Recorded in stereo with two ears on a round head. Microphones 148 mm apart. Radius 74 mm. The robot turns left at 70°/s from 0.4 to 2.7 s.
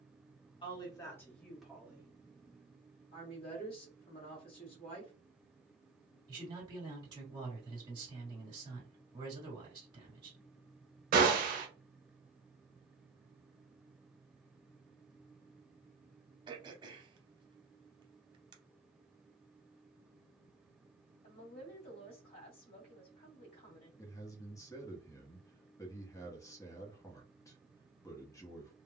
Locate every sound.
0.6 s a woman speaking: 70° left, 1.1 m; by 2.1 s 35° right, 1.1 m
3.1 s a woman speaking: 55° left (ahead or behind), 1.7 m
6.3 s a man speaking: 25° right (ahead or behind), 1.7 m
11.1 s a gunshot: 55° right (ahead or behind), 0.8 m
16.5 s throat clearing: 25° right (ahead or behind), 0.6 m
21.2 s a woman speaking: 60° left (ahead or behind), 1.9 m
24.0 s a man speaking: 20° left (ahead or behind), 0.7 m